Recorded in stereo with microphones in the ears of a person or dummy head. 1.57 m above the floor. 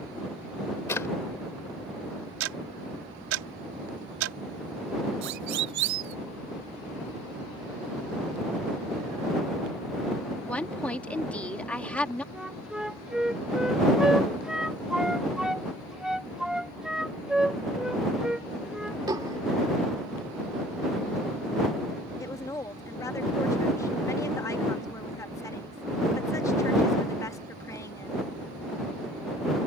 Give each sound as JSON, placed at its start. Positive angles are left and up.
{"t": 0.9, "sound": "a drawer", "side_deg": 15}
{"t": 2.4, "sound": "ticking", "side_deg": -80}
{"t": 5.2, "sound": "a siren", "side_deg": -55}
{"t": 10.5, "sound": "a woman speaking", "side_deg": 10}
{"t": 12.3, "sound": "a flute", "side_deg": -5}
{"t": 19.1, "sound": "dishes clattering", "side_deg": -20}
{"t": 22.2, "sound": "a woman speaking", "side_deg": 20}